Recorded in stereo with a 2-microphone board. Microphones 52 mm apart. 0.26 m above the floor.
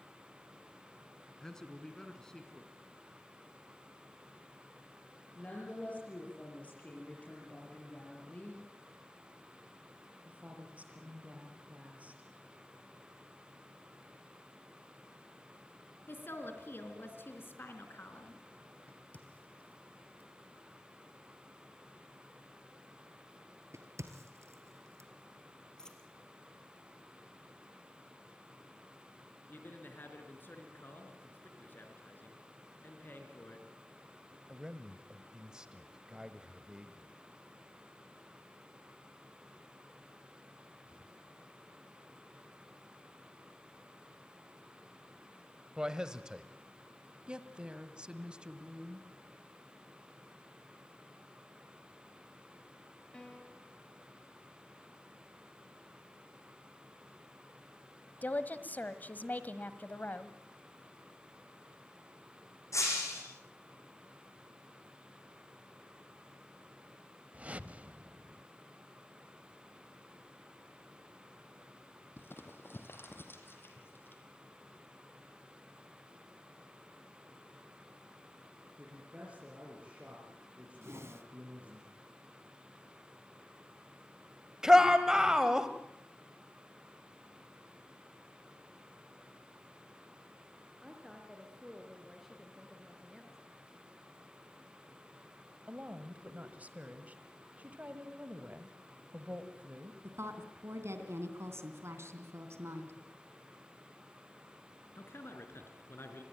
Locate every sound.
1.4 s a man speaking: 10° left (ahead or behind), 2.5 m
5.3 s a woman speaking: 30° left (ahead or behind), 6 m
10.2 s a woman speaking: 30° right (ahead or behind), 5.5 m
16.1 s a woman speaking: 45° left (ahead or behind), 3.5 m
18.9 s a crack: 30° left (ahead or behind), 2 m
23.7 s a crack: 65° right (ahead or behind), 2.5 m
25.8 s a dropped coin: 15° left (ahead or behind), 3.5 m
29.5 s a man speaking: 40° left (ahead or behind), 4 m
34.5 s a man speaking: 15° right (ahead or behind), 1.0 m
40.9 s whispering: 5° left (ahead or behind), 3.5 m
45.8 s a man speaking: 15° right (ahead or behind), 1.0 m
47.3 s a woman speaking: 20° right (ahead or behind), 1.3 m
53.1 s a piano: 15° left (ahead or behind), 2.5 m
58.2 s a woman speaking: 35° left (ahead or behind), 1.4 m
62.7 s breaking glass: 75° left (ahead or behind), 9.5 m
67.3 s a whoosh: 25° right (ahead or behind), 0.6 m
72.2 s crumpling: 45° left (ahead or behind), 2.5 m
78.8 s a man speaking: 20° right (ahead or behind), 5.5 m
80.8 s a whoosh: 60° right (ahead or behind), 1.6 m
84.6 s a shout: 10° right (ahead or behind), 1.2 m
90.8 s a woman speaking: 5° right (ahead or behind), 4 m
95.7 s a woman speaking: 30° right (ahead or behind), 1.5 m
100.0 s a woman speaking: 60° right (ahead or behind), 3 m
105.0 s a man speaking: 50° left (ahead or behind), 3.5 m